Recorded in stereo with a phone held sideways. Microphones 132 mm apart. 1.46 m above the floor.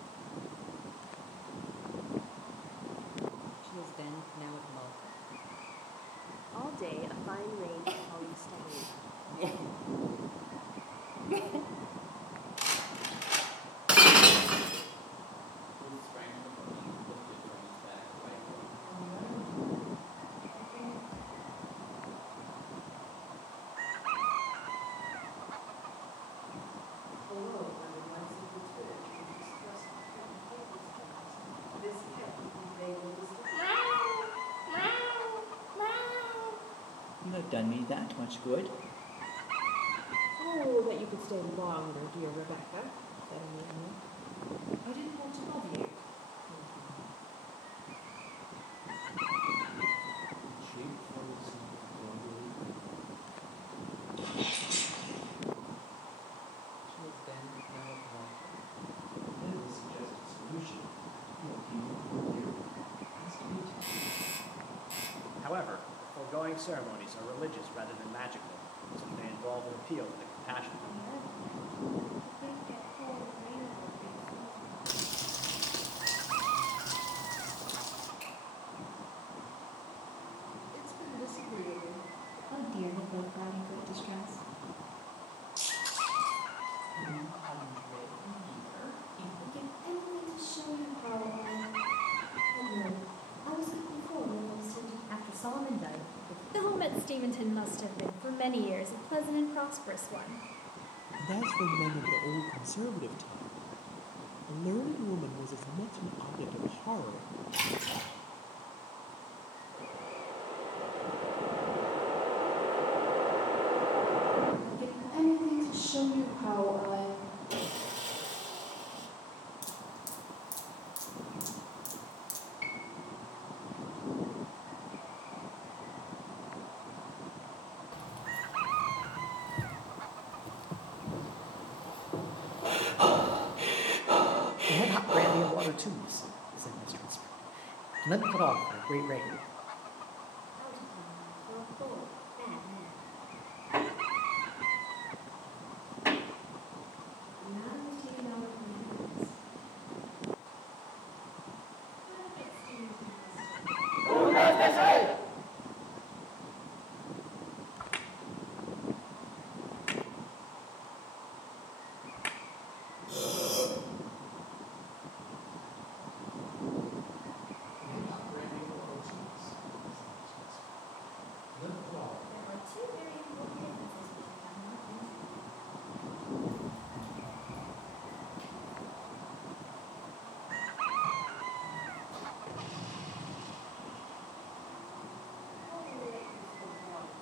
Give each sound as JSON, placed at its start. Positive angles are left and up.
{"t": 3.6, "sound": "a man speaking", "side_deg": 50, "distance_m": 0.8}
{"t": 6.5, "sound": "a woman speaking", "side_deg": 5, "distance_m": 0.7}
{"t": 7.9, "sound": "crying", "side_deg": -70, "distance_m": 0.7}
{"t": 12.6, "sound": "a rattle", "side_deg": 65, "distance_m": 2.5}
{"t": 13.9, "sound": "breaking glass", "side_deg": -10, "distance_m": 1.8}
{"t": 15.8, "sound": "a man speaking", "side_deg": 10, "distance_m": 4.5}
{"t": 18.9, "sound": "a woman speaking", "side_deg": 0, "distance_m": 4.5}
{"t": 21.1, "sound": "a thud", "side_deg": 25, "distance_m": 1.0}
{"t": 27.3, "sound": "a woman speaking", "side_deg": 75, "distance_m": 4.5}
{"t": 33.5, "sound": "a cat meowing", "side_deg": 40, "distance_m": 1.6}
{"t": 37.2, "sound": "a man speaking", "side_deg": 50, "distance_m": 0.9}
{"t": 40.4, "sound": "a woman speaking", "side_deg": -55, "distance_m": 0.9}
{"t": 44.9, "sound": "a woman speaking", "side_deg": -60, "distance_m": 1.3}
{"t": 50.5, "sound": "a man speaking", "side_deg": -30, "distance_m": 1.1}
{"t": 54.2, "sound": "a sneeze", "side_deg": 55, "distance_m": 3.0}
{"t": 56.9, "sound": "a man speaking", "side_deg": 35, "distance_m": 1.2}
{"t": 59.4, "sound": "a man speaking", "side_deg": 85, "distance_m": 5.5}
{"t": 63.8, "sound": "a doorbell", "side_deg": 45, "distance_m": 1.5}
{"t": 65.4, "sound": "a man speaking", "side_deg": 5, "distance_m": 1.4}
{"t": 70.8, "sound": "a woman speaking", "side_deg": 85, "distance_m": 3.0}
{"t": 74.9, "sound": "crumpling", "side_deg": 30, "distance_m": 1.5}
{"t": 78.2, "sound": "a finger snap", "side_deg": 55, "distance_m": 5.5}
{"t": 80.7, "sound": "a woman speaking", "side_deg": 45, "distance_m": 1.8}
{"t": 82.5, "sound": "a woman speaking", "side_deg": -45, "distance_m": 1.4}
{"t": 85.6, "sound": "chewing", "side_deg": 80, "distance_m": 5.0}
{"t": 87.0, "sound": "a woman speaking", "side_deg": 60, "distance_m": 6.0}
{"t": 89.4, "sound": "a woman speaking", "side_deg": 65, "distance_m": 2.5}
{"t": 95.1, "sound": "a woman speaking", "side_deg": 15, "distance_m": 1.2}
{"t": 96.5, "sound": "a woman speaking", "side_deg": 75, "distance_m": 0.9}
{"t": 101.2, "sound": "a woman speaking", "side_deg": 60, "distance_m": 0.5}
{"t": 107.5, "sound": "a splash", "side_deg": 70, "distance_m": 2.5}
{"t": 109.7, "sound": "a whoosh", "side_deg": -40, "distance_m": 1.3}
{"t": 114.6, "sound": "a woman speaking", "side_deg": 15, "distance_m": 3.5}
{"t": 117.5, "sound": "sawing", "side_deg": -70, "distance_m": 1.7}
{"t": 119.6, "sound": "dripping", "side_deg": 30, "distance_m": 1.6}
{"t": 122.6, "sound": "a piano", "side_deg": 55, "distance_m": 1.0}
{"t": 127.9, "sound": "keys jangling", "side_deg": 40, "distance_m": 0.7}
{"t": 132.7, "sound": "breathing", "side_deg": -50, "distance_m": 0.6}
{"t": 134.7, "sound": "a man speaking", "side_deg": -10, "distance_m": 1.0}
{"t": 140.6, "sound": "a woman speaking", "side_deg": -85, "distance_m": 1.6}
{"t": 143.7, "sound": "hammering", "side_deg": -20, "distance_m": 1.0}
{"t": 147.3, "sound": "a woman speaking", "side_deg": 40, "distance_m": 4.0}
{"t": 152.1, "sound": "a woman speaking", "side_deg": 70, "distance_m": 5.5}
{"t": 154.1, "sound": "a shout", "side_deg": 10, "distance_m": 1.0}
{"t": 157.8, "sound": "a crack", "side_deg": 15, "distance_m": 0.7}
{"t": 163.1, "sound": "breathing", "side_deg": 60, "distance_m": 3.5}
{"t": 167.8, "sound": "a man speaking", "side_deg": 70, "distance_m": 6.0}
{"t": 172.2, "sound": "a woman speaking", "side_deg": 70, "distance_m": 5.0}
{"t": 176.4, "sound": "running footsteps", "side_deg": 45, "distance_m": 2.5}
{"t": 182.5, "sound": "an explosion", "side_deg": -85, "distance_m": 1.1}
{"t": 185.6, "sound": "a woman speaking", "side_deg": -10, "distance_m": 4.5}